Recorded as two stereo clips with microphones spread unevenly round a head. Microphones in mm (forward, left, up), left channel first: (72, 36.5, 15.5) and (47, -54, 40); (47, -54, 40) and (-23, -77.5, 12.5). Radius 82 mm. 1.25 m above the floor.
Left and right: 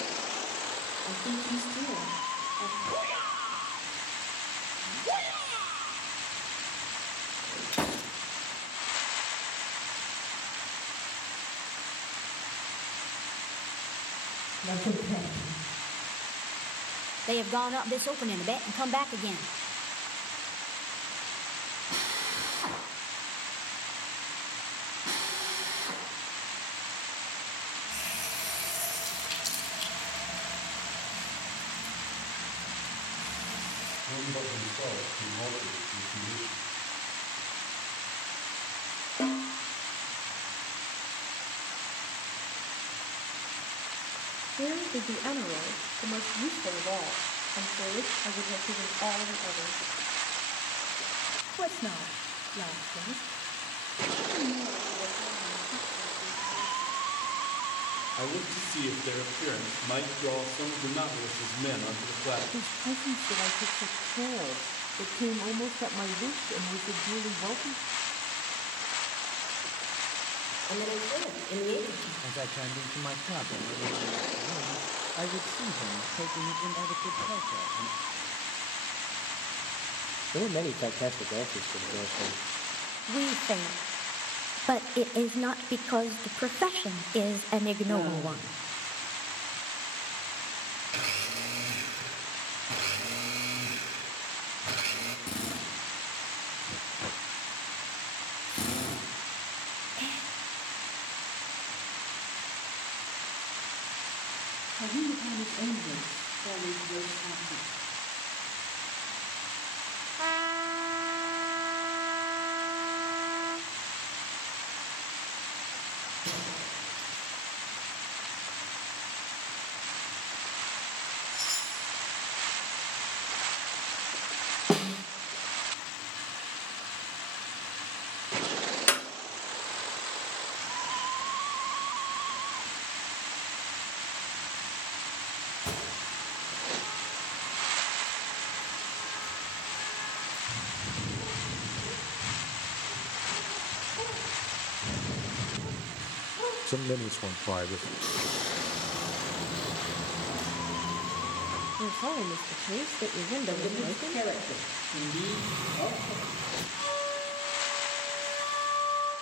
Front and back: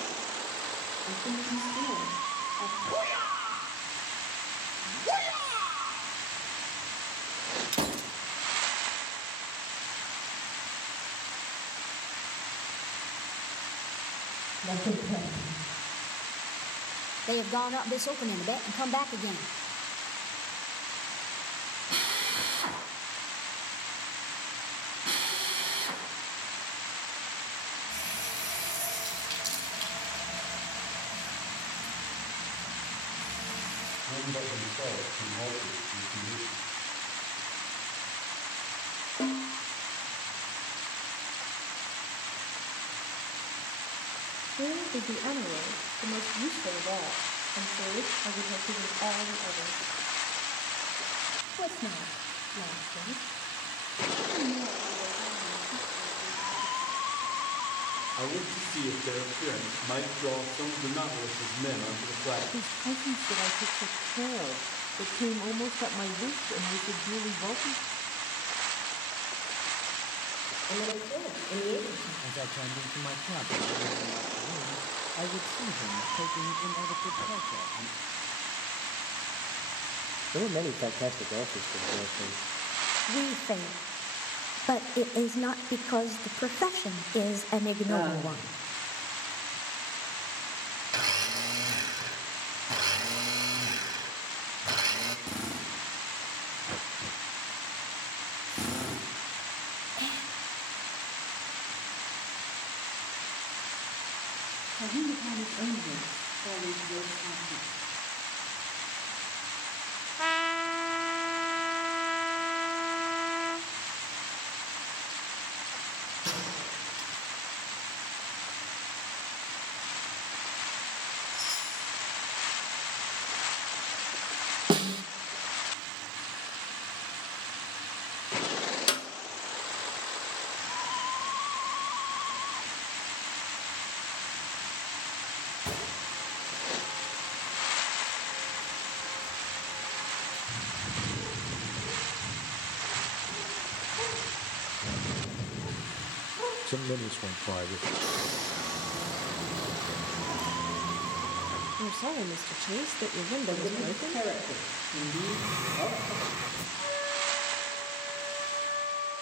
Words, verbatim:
I think he's still. Like a pet. They have gone up this opening a bit and come back again. Nobody themselves can alter this condition. Here is the aneroid, the most useful of all, and for which I would have given all the others. What's now, last things? I looked to see if their appearance might draw some of the Nautilus's men onto the platform. These peasants that I took such care of, that came almost at my wish and was so duly welcome. And then I could, in the evening. As I turned into my club in the room, I would see him taking an inadequate pleasure. And there were many fantastic offers for the girlfriend. We think. But it is not because the profession is an ignoble uh. one. For him upon his own works, followed those after. Some minutes went by with... We're sorry, Mister Chase, that your window was broken. Indeed.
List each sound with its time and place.
1.1 s a woman speaking: 100° left, 4 m
2.9 s a shout: 120° right, 2 m
7.7 s a gunshot: 160° left, 1.3 m
14.6 s a crack: 105° left, 5.5 m
17.3 s a woman speaking: 30° right, 1.2 m
21.9 s a drill: 170° right, 5 m
27.9 s a running tap: 145° left, 5 m
34.1 s a man speaking: 105° left, 6.5 m
39.2 s a snare drum: 15° left, 1.2 m
44.6 s a woman speaking: 160° left, 1.9 m
51.3 s a woman speaking: 30° left, 2 m
54.1 s a woman speaking: 150° right, 2.5 m
58.2 s a man speaking: 100° left, 4.5 m
62.5 s a woman speaking: 50° right, 1.6 m
70.7 s a woman speaking: 65° left, 4.5 m
72.2 s a man speaking: 20° right, 1.2 m
80.3 s a man speaking: 140° left, 1.0 m
83.1 s a woman speaking: 30° right, 1.2 m
87.9 s laughter: 115° right, 3 m
90.9 s a blender: 120° right, 3 m
95.3 s a drill: 115° left, 2.5 m
100.0 s whispering: 140° right, 2.5 m
104.8 s a woman speaking: 125° left, 2.5 m
110.2 s a trumpet: 60° right, 0.7 m
116.2 s a gunshot: 125° right, 10 m
121.3 s a chime: 140° left, 8.5 m
124.7 s a snare drum: 170° left, 0.8 m
128.9 s a clap: 10° left, 1.5 m
135.6 s an alarm: 135° left, 10 m
140.5 s a bird: 95° left, 6 m
146.7 s a man speaking: 15° left, 0.7 m
148.0 s sawing: 130° left, 7.5 m
151.8 s a woman speaking: 175° left, 1.0 m
153.5 s a man speaking: 100° left, 3.5 m
155.1 s breathing: 105° right, 2 m
156.8 s a flute: 50° left, 7.5 m